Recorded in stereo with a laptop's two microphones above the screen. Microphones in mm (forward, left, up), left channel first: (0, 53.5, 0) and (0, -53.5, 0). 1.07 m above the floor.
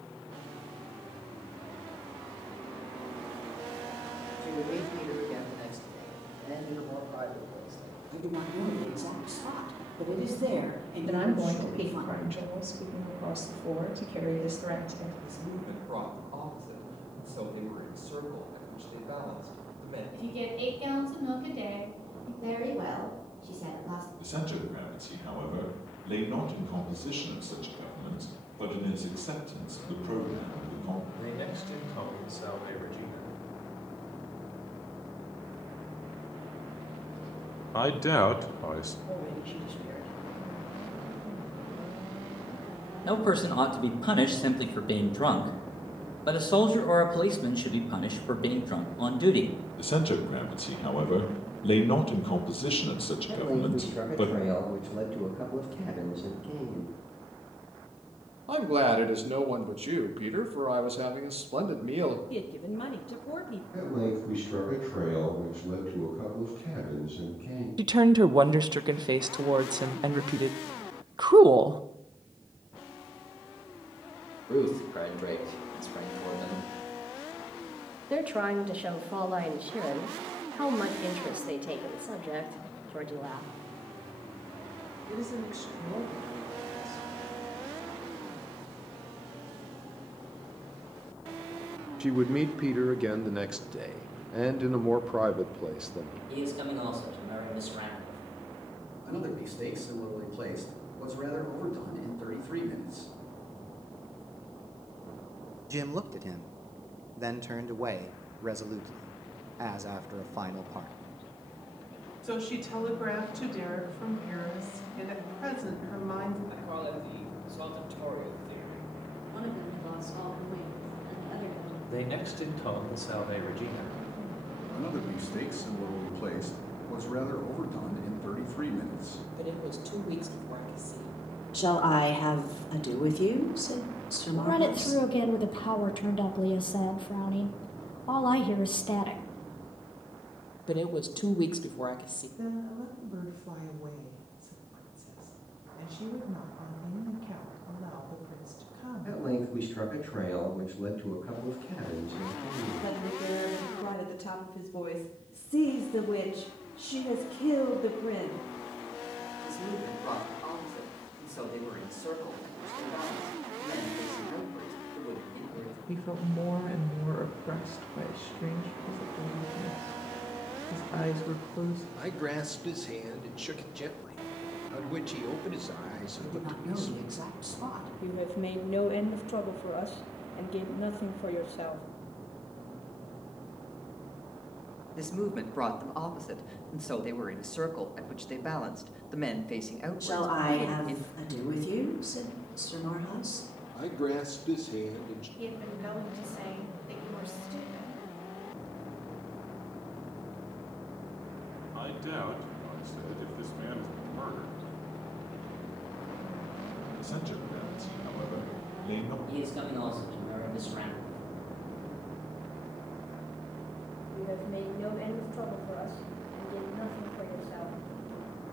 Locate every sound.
4.4 s a man speaking: 25° left (ahead or behind), 1.3 m; by 8.0 s 40° right (ahead or behind), 4.5 m
8.1 s a woman speaking: 70° right (ahead or behind), 3 m
11.1 s a woman speaking: 70° right (ahead or behind), 2 m
15.2 s a woman speaking: 65° right (ahead or behind), 3.5 m
20.1 s a woman speaking: 75° right (ahead or behind), 4.5 m
22.4 s a woman speaking: 35° right (ahead or behind), 4 m
24.2 s a man speaking: 65° right (ahead or behind), 4 m
31.1 s a man speaking: 50° left (ahead or behind), 2.5 m
37.7 s a man speaking: 30° left (ahead or behind), 0.8 m
39.1 s a man speaking: 10° left (ahead or behind), 2 m
43.0 s a man speaking: 45° left (ahead or behind), 1.3 m
49.8 s a man speaking: 60° left (ahead or behind), 1.3 m
53.3 s a man speaking: 10° right (ahead or behind), 1.1 m
58.5 s a man speaking: 70° right (ahead or behind), 1.0 m
62.3 s a woman speaking: 65° left (ahead or behind), 0.7 m
63.7 s a man speaking: 10° left (ahead or behind), 4.5 m
67.8 s a woman speaking: 40° right (ahead or behind), 0.5 m
74.5 s a man speaking: 35° left (ahead or behind), 1.4 m
78.1 s a woman speaking: 15° right (ahead or behind), 1.3 m
85.1 s a woman speaking: 30° right (ahead or behind), 1.0 m
92.0 s a man speaking: 10° right (ahead or behind), 0.5 m
96.3 s a man speaking: 70° right (ahead or behind), 4.5 m
99.0 s a man speaking: 25° right (ahead or behind), 3.5 m
105.7 s a man speaking: 30° right (ahead or behind), 0.6 m
112.2 s a woman speaking: 5° right (ahead or behind), 3.5 m
116.5 s a man speaking: 80° right, 4 m
119.3 s a woman speaking: 30° right (ahead or behind), 6 m
121.8 s a man speaking: 75° left (ahead or behind), 1.8 m
124.7 s a man speaking: 25° left (ahead or behind), 1.4 m
129.4 s a woman speaking: 70° right (ahead or behind), 2.5 m
131.5 s a woman speaking: 60° left (ahead or behind), 2 m
134.3 s a woman speaking: 50° left (ahead or behind), 0.7 m
140.7 s a woman speaking: 45° left (ahead or behind), 1.1 m
142.4 s a woman speaking: 40° right (ahead or behind), 1.1 m
149.0 s a man speaking: 10° left (ahead or behind), 5.5 m
152.8 s a woman speaking: 60° left (ahead or behind), 1.2 m
159.4 s a woman speaking: 30° left (ahead or behind), 2.5 m
165.9 s a woman speaking: 20° left (ahead or behind), 1.0 m
172.0 s a man speaking: 5° right (ahead or behind), 0.8 m
176.2 s a woman speaking: 40° right (ahead or behind), 1.4 m
178.0 s a woman speaking: 75° left (ahead or behind), 0.9 m
185.0 s a woman speaking: 5° left (ahead or behind), 1.1 m
190.0 s a woman speaking: 30° left (ahead or behind), 2 m
193.7 s a man speaking: 60° left (ahead or behind), 1.8 m
195.4 s a woman speaking: 15° right (ahead or behind), 2.5 m
201.7 s a man speaking: 30° right (ahead or behind), 1.7 m
207.0 s a man speaking: 75° left (ahead or behind), 2.0 m
209.3 s a man speaking: 60° right (ahead or behind), 2 m
214.1 s a woman speaking: 30° left (ahead or behind), 1.6 m